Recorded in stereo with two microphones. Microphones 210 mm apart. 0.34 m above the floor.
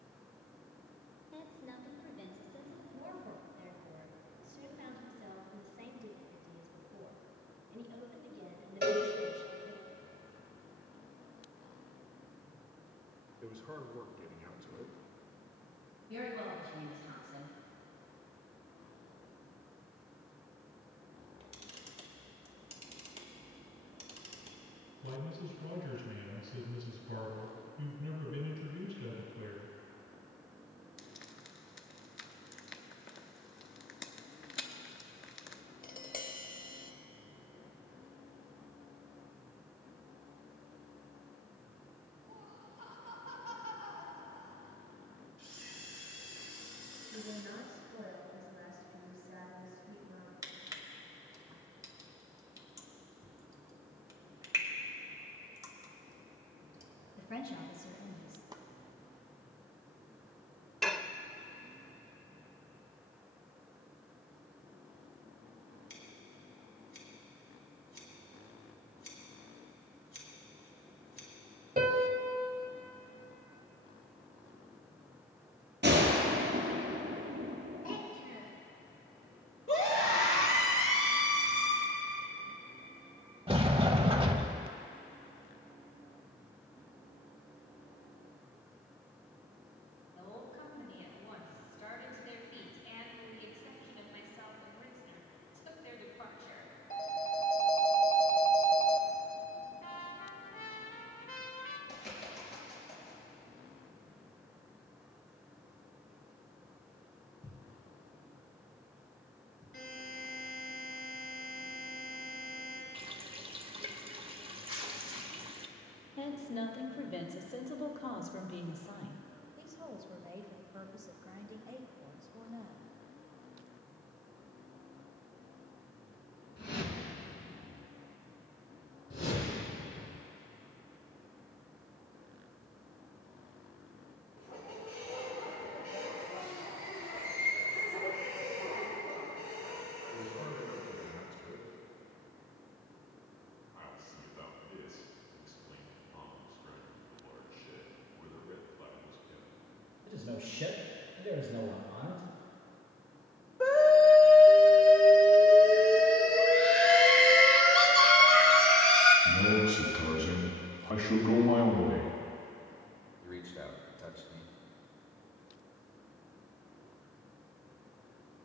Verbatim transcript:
That's nothing prevents us doing more work, therefore. Soon found himself in the same difficulty as before, and he opened again in the big station quickly. It was hard work getting out to it. Very well, Miss Thompson. Why, Missus Rogers, ma'am, said Missus Barber, you've never been introduced, I declare. He will not spoil his last few sadly sweet moments. The French officer enters. Started to their feet and, with the exception of myself and Ritzner, took their departure. Hence, nothing prevents a sensible cause from being assigned. These holes were made for the purpose of grinding acorns or nut. I'll see about this, exclaimed Tom, striding into the large shed where the red flag was kept. It is no ship. There is no one on it. No, said Tarzan. I shall go my own way. He reached out and touched me.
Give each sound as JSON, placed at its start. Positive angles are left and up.
{"t": 1.3, "sound": "a woman speaking", "side_deg": 0, "distance_m": 1.2}
{"t": 2.9, "sound": "a woman speaking", "side_deg": -50, "distance_m": 2.0}
{"t": 8.8, "sound": "a cowbell", "side_deg": -45, "distance_m": 2.5}
{"t": 13.4, "sound": "a man speaking", "side_deg": -5, "distance_m": 0.9}
{"t": 16.1, "sound": "a woman speaking", "side_deg": -25, "distance_m": 3.5}
{"t": 21.2, "sound": "a camera shutter", "side_deg": -30, "distance_m": 1.2}
{"t": 25.0, "sound": "a man speaking", "side_deg": -65, "distance_m": 4.5}
{"t": 31.0, "sound": "frying", "side_deg": 60, "distance_m": 0.8}
{"t": 35.8, "sound": "tapping", "side_deg": 40, "distance_m": 0.6}
{"t": 42.3, "sound": "laughter", "side_deg": -30, "distance_m": 3.0}
{"t": 45.4, "sound": "a camera shutter", "side_deg": 60, "distance_m": 3.0}
{"t": 47.1, "sound": "a woman speaking", "side_deg": -65, "distance_m": 3.5}
{"t": 50.4, "sound": "crushing", "side_deg": -15, "distance_m": 1.1}
{"t": 57.2, "sound": "a woman speaking", "side_deg": 45, "distance_m": 2.0}
{"t": 58.5, "sound": "chopping", "side_deg": -20, "distance_m": 0.8}
{"t": 60.8, "sound": "dishes clattering", "side_deg": 0, "distance_m": 0.5}
{"t": 65.9, "sound": "scissors", "side_deg": 70, "distance_m": 2.0}
{"t": 71.8, "sound": "a piano", "side_deg": -40, "distance_m": 1.2}
{"t": 75.8, "sound": "a gunshot", "side_deg": -55, "distance_m": 1.7}
{"t": 77.8, "sound": "a child speaking", "side_deg": 40, "distance_m": 2.0}
{"t": 79.7, "sound": "a scream", "side_deg": 75, "distance_m": 3.5}
{"t": 83.5, "sound": "a sliding door", "side_deg": -25, "distance_m": 0.6}
{"t": 90.2, "sound": "a woman speaking", "side_deg": 30, "distance_m": 3.5}
{"t": 96.9, "sound": "a phone ringing", "side_deg": 35, "distance_m": 0.9}
{"t": 99.8, "sound": "a trumpet", "side_deg": 40, "distance_m": 1.0}
{"t": 101.9, "sound": "a bird", "side_deg": 50, "distance_m": 4.0}
{"t": 107.4, "sound": "a thud", "side_deg": 25, "distance_m": 4.5}
{"t": 109.7, "sound": "a buzzer", "side_deg": 60, "distance_m": 4.5}
{"t": 112.9, "sound": "a running tap", "side_deg": -25, "distance_m": 0.5}
{"t": 114.7, "sound": "tearing paper", "side_deg": -25, "distance_m": 1.2}
{"t": 116.2, "sound": "a woman speaking", "side_deg": 30, "distance_m": 1.1}
{"t": 119.6, "sound": "a woman speaking", "side_deg": -15, "distance_m": 1.2}
{"t": 126.6, "sound": "a whoosh", "side_deg": 55, "distance_m": 1.6}
{"t": 129.1, "sound": "a whoosh", "side_deg": 60, "distance_m": 3.5}
{"t": 134.4, "sound": "a squeak", "side_deg": 35, "distance_m": 3.5}
{"t": 140.1, "sound": "a man speaking", "side_deg": 55, "distance_m": 2.5}
{"t": 143.7, "sound": "a man speaking", "side_deg": 15, "distance_m": 3.0}
{"t": 150.1, "sound": "a man speaking", "side_deg": -40, "distance_m": 1.2}
{"t": 153.6, "sound": "a scream", "side_deg": 5, "distance_m": 0.8}
{"t": 159.2, "sound": "a man speaking", "side_deg": 55, "distance_m": 3.0}
{"t": 163.2, "sound": "a man speaking", "side_deg": 15, "distance_m": 1.5}